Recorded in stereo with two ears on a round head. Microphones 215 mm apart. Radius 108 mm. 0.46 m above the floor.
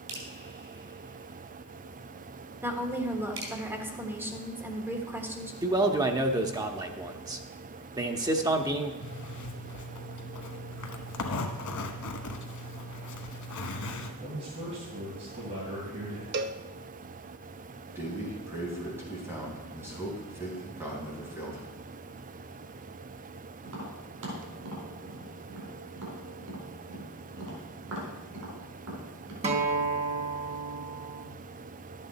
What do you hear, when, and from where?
0.1 s dripping: 85° right, 3 m
2.6 s a woman speaking: 10° right (ahead or behind), 1.4 m
5.6 s a man speaking: 15° right (ahead or behind), 0.7 m
9.0 s a zipper: 75° left (ahead or behind), 1.2 m
14.2 s a man speaking: 25° right (ahead or behind), 3.5 m
16.3 s a cowbell: 45° right (ahead or behind), 0.6 m
17.9 s a man speaking: 10° right (ahead or behind), 3.5 m
23.6 s tapping: 70° right (ahead or behind), 4 m
29.4 s a guitar: 25° right (ahead or behind), 0.8 m